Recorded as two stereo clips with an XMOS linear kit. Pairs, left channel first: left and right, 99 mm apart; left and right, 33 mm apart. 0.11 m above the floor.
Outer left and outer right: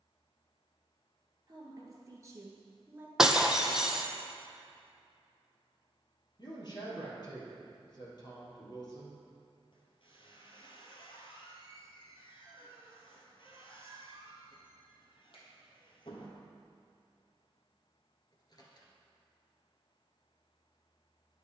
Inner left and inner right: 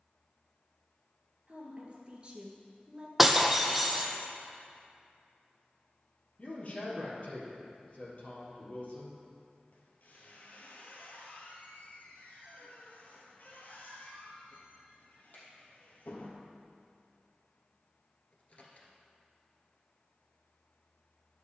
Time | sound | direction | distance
1.5 | a woman speaking | 35° right (ahead or behind) | 2 m
3.2 | breaking glass | 5° right (ahead or behind) | 0.6 m
6.4 | a man speaking | 45° left (ahead or behind) | 2.5 m
9.7 | a squeak | 60° left (ahead or behind) | 1.4 m
15.3 | a finger snap | 55° left (ahead or behind) | 3 m
18.3 | a microwave | 45° left (ahead or behind) | 1.6 m